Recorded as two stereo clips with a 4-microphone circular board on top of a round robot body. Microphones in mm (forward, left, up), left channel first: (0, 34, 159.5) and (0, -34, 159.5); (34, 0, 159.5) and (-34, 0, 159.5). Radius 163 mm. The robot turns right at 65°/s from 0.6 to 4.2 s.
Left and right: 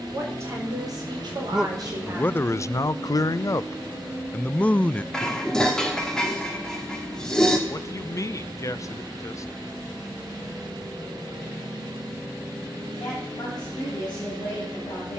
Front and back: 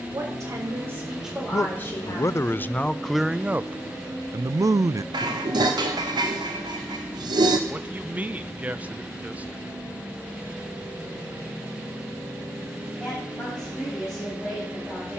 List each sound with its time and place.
0.1 s a woman speaking: 140° right, 4 m; by 2.4 s 20° right, 4 m
1.5 s a man speaking: 15° right, 0.6 m; by 5.0 s 160° left, 0.6 m
5.1 s dishes clattering: 170° left, 1.5 m
7.7 s a man speaking: 115° left, 1.0 m
13.0 s a woman speaking: 95° left, 7 m